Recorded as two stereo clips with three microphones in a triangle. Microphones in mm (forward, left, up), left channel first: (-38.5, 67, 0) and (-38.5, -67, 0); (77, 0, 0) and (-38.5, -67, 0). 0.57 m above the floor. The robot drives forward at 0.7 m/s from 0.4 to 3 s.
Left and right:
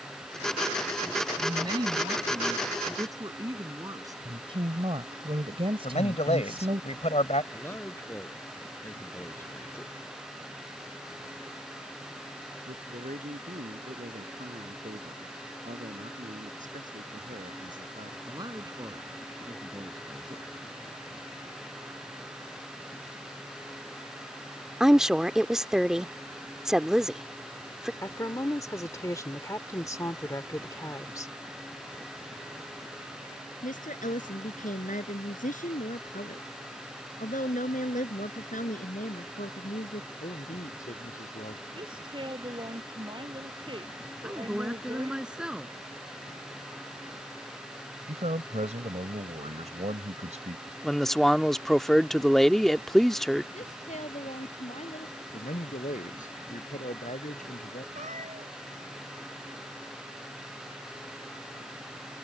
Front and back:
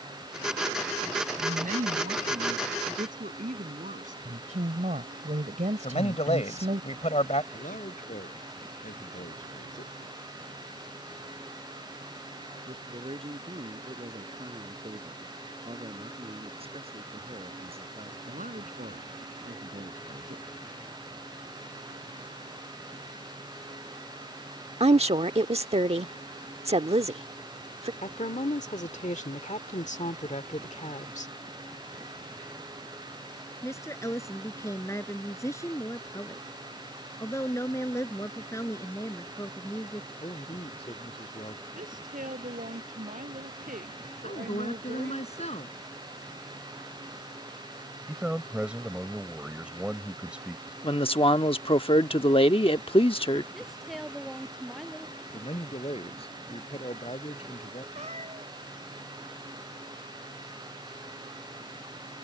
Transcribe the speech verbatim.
Many warplanes which were even worse than King Moth weighed For against many him and delays, smote we put our back. A large force was supposed to exist. This was a raging thing. It was a timetable of an economic special control classified. A large force was supposed to exist. I'm sure it was thirty, said Lizzie. After a moment's hesitation, the captain sauntered after the cabs. Mister Ellison became neither musician nor poet, although no man lived more profoundly enamored both of music. Oh, indeed, said Missus Wells. This tale belongs to my little pig. I'll go after him myself. He found present among the warriors one who could speak. When the swan was proffered to the lady, it pleased her. This tale belongs to my little pig. For many delays, we put our baggage into what...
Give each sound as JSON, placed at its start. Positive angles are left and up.
{"t": 1.4, "sound": "a woman speaking", "azimuth_deg": -145}
{"t": 4.2, "sound": "a woman speaking", "azimuth_deg": -135}
{"t": 5.8, "sound": "a man speaking", "azimuth_deg": 60}
{"t": 7.5, "sound": "a man speaking", "azimuth_deg": 15}
{"t": 12.7, "sound": "a man speaking", "azimuth_deg": -105}
{"t": 18.3, "sound": "a man speaking", "azimuth_deg": -150}
{"t": 24.8, "sound": "a woman speaking", "azimuth_deg": -175}
{"t": 28.0, "sound": "a woman speaking", "azimuth_deg": 30}
{"t": 33.6, "sound": "a woman speaking", "azimuth_deg": 100}
{"t": 40.2, "sound": "a man speaking", "azimuth_deg": 75}
{"t": 41.7, "sound": "a woman speaking", "azimuth_deg": -145}
{"t": 44.2, "sound": "a woman speaking", "azimuth_deg": -5}
{"t": 48.1, "sound": "a man speaking", "azimuth_deg": -70}
{"t": 50.8, "sound": "a man speaking", "azimuth_deg": 5}
{"t": 53.5, "sound": "a woman speaking", "azimuth_deg": 120}
{"t": 55.3, "sound": "a man speaking", "azimuth_deg": 75}
{"t": 58.0, "sound": "a cat meowing", "azimuth_deg": -115}